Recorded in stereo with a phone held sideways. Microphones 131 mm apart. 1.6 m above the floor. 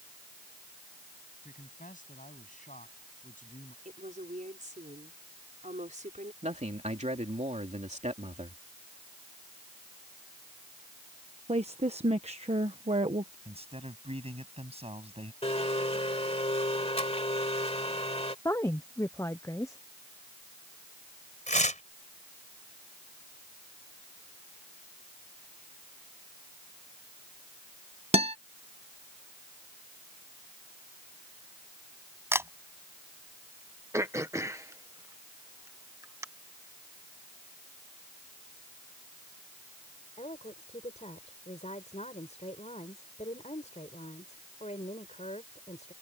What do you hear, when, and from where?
1.4 s a man speaking: 85° left
3.9 s a woman speaking: 70° right (ahead or behind)
6.4 s a man speaking: 60° right (ahead or behind)
11.5 s a woman speaking: 55° right (ahead or behind)
13.4 s a man speaking: 50° right (ahead or behind)
15.4 s a blender: 50° left (ahead or behind)
18.4 s a woman speaking: 25° left (ahead or behind)
21.5 s tearing paper: 70° left (ahead or behind)
28.1 s a guitar: 50° right (ahead or behind)
32.3 s a camera shutter: 20° right (ahead or behind)
33.9 s throat clearing: 20° right (ahead or behind)
40.2 s a woman speaking: 60° left (ahead or behind)